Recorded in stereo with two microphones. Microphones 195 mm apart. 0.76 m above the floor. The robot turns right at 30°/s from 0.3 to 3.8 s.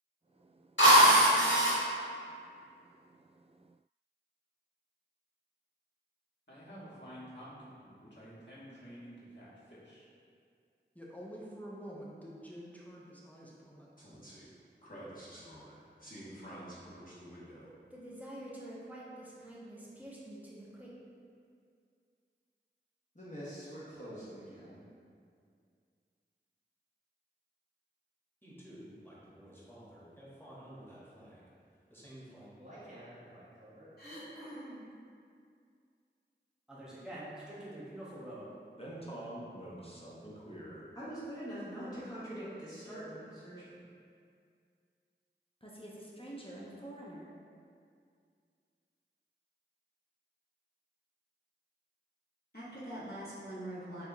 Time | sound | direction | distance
0.8 | a drill | 75° left (ahead or behind) | 1.1 m
6.5 | a man speaking | 70° left (ahead or behind) | 1.2 m
10.9 | a woman speaking | 10° left (ahead or behind) | 0.5 m
14.0 | a man speaking | 45° left (ahead or behind) | 1.1 m
17.9 | a woman speaking | 5° right (ahead or behind) | 0.8 m
23.1 | a man speaking | 40° left (ahead or behind) | 0.7 m
28.4 | a man speaking | 10° left (ahead or behind) | 0.9 m
32.6 | a man speaking | 40° right (ahead or behind) | 1.4 m
34.0 | throat clearing | 55° left (ahead or behind) | 1.0 m
36.7 | a man speaking | 5° right (ahead or behind) | 1.0 m
38.8 | a man speaking | 30° left (ahead or behind) | 0.7 m
41.0 | a woman speaking | 20° left (ahead or behind) | 0.9 m
45.6 | a woman speaking | 30° left (ahead or behind) | 0.5 m
52.5 | a woman speaking | 55° left (ahead or behind) | 1.1 m